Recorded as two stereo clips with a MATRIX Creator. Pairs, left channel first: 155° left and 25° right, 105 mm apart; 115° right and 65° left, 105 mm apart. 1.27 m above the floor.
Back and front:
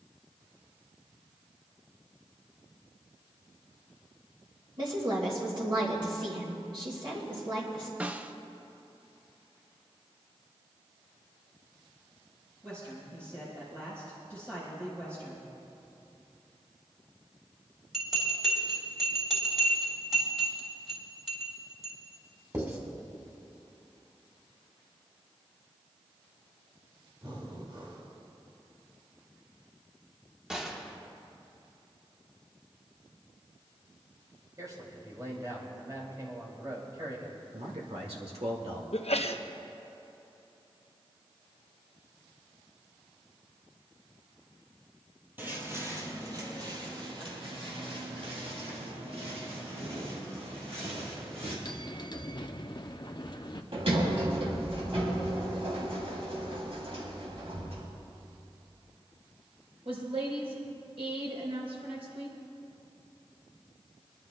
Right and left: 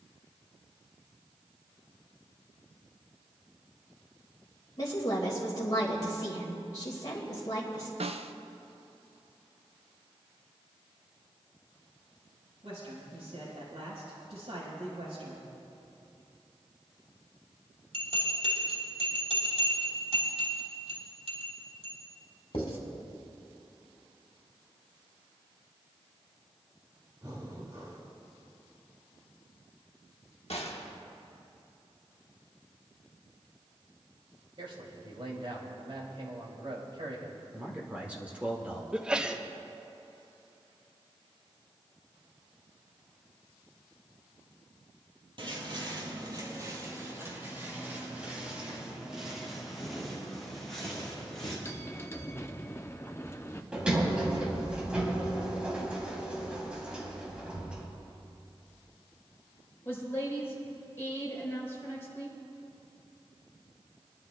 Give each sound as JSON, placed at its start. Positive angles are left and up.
{"t": 4.8, "sound": "a woman speaking", "azimuth_deg": -65, "distance_m": 1.9}
{"t": 8.0, "sound": "a snare drum", "azimuth_deg": 55, "distance_m": 0.5}
{"t": 12.6, "sound": "a man speaking", "azimuth_deg": 40, "distance_m": 4.5}
{"t": 17.9, "sound": "a bell", "azimuth_deg": 65, "distance_m": 3.0}
{"t": 22.5, "sound": "writing", "azimuth_deg": -85, "distance_m": 2.5}
{"t": 27.2, "sound": "breathing", "azimuth_deg": 15, "distance_m": 2.5}
{"t": 30.5, "sound": "a gunshot", "azimuth_deg": -110, "distance_m": 1.1}
{"t": 34.6, "sound": "a man speaking", "azimuth_deg": 30, "distance_m": 2.5}
{"t": 37.5, "sound": "a man speaking", "azimuth_deg": -10, "distance_m": 2.0}
{"t": 38.9, "sound": "a sneeze", "azimuth_deg": 150, "distance_m": 0.8}
{"t": 45.4, "sound": "footsteps", "azimuth_deg": 45, "distance_m": 2.0}
{"t": 51.6, "sound": "a bell", "azimuth_deg": -170, "distance_m": 0.6}
{"t": 53.7, "sound": "a sliding door", "azimuth_deg": -10, "distance_m": 2.5}
{"t": 59.9, "sound": "a woman speaking", "azimuth_deg": -45, "distance_m": 4.5}